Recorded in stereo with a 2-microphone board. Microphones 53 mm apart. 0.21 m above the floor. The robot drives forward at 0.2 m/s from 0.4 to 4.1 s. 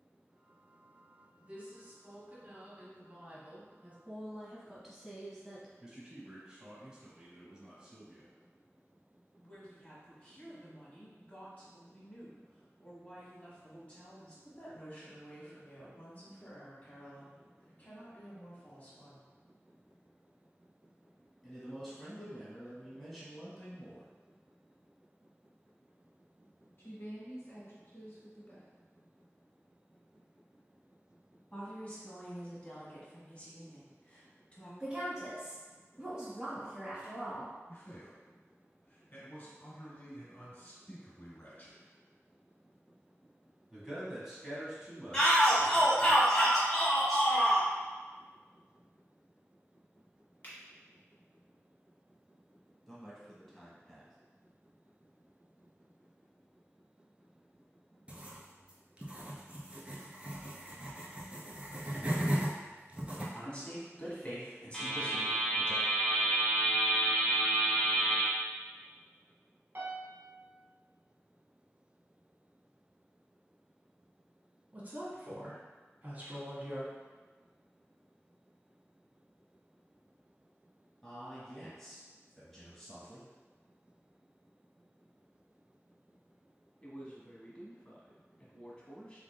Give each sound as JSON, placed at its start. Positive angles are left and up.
{"t": 1.4, "sound": "a woman speaking", "side_deg": -30, "distance_m": 1.4}
{"t": 4.0, "sound": "a woman speaking", "side_deg": 0, "distance_m": 1.1}
{"t": 5.8, "sound": "a man speaking", "side_deg": -15, "distance_m": 1.0}
{"t": 9.4, "sound": "a woman speaking", "side_deg": 25, "distance_m": 1.2}
{"t": 14.4, "sound": "a woman speaking", "side_deg": 35, "distance_m": 1.5}
{"t": 21.4, "sound": "a man speaking", "side_deg": 5, "distance_m": 1.5}
{"t": 26.8, "sound": "a woman speaking", "side_deg": 50, "distance_m": 1.7}
{"t": 31.5, "sound": "a woman speaking", "side_deg": 25, "distance_m": 1.3}
{"t": 34.8, "sound": "a woman speaking", "side_deg": -15, "distance_m": 1.2}
{"t": 37.7, "sound": "a man speaking", "side_deg": 45, "distance_m": 1.5}
{"t": 43.7, "sound": "a man speaking", "side_deg": -5, "distance_m": 1.4}
{"t": 45.1, "sound": "a shout", "side_deg": 10, "distance_m": 1.2}
{"t": 50.4, "sound": "a finger snap", "side_deg": 45, "distance_m": 1.3}
{"t": 52.9, "sound": "a man speaking", "side_deg": 5, "distance_m": 1.1}
{"t": 58.1, "sound": "writing", "side_deg": -25, "distance_m": 0.7}
{"t": 63.3, "sound": "a man speaking", "side_deg": 25, "distance_m": 1.3}
{"t": 64.7, "sound": "a buzzer", "side_deg": 5, "distance_m": 1.6}
{"t": 69.8, "sound": "a piano", "side_deg": -45, "distance_m": 0.8}
{"t": 74.7, "sound": "a woman speaking", "side_deg": -35, "distance_m": 1.4}
{"t": 81.0, "sound": "a man speaking", "side_deg": 5, "distance_m": 1.7}
{"t": 86.8, "sound": "a man speaking", "side_deg": 25, "distance_m": 1.2}